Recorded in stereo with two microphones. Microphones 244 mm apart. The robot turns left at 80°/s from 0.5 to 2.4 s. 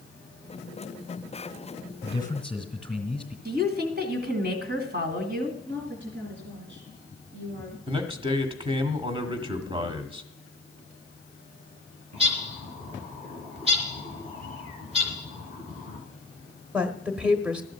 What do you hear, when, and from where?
2.0 s a man speaking: 35° left, 2.5 m; by 3.4 s 5° left, 2.5 m
3.5 s a woman speaking: 40° right (ahead or behind), 2.5 m
5.7 s a woman speaking: 50° right (ahead or behind), 3 m
7.9 s a man speaking: 20° right (ahead or behind), 1.8 m
12.1 s a bird: 25° right (ahead or behind), 3.5 m
16.7 s a woman speaking: 5° right (ahead or behind), 1.2 m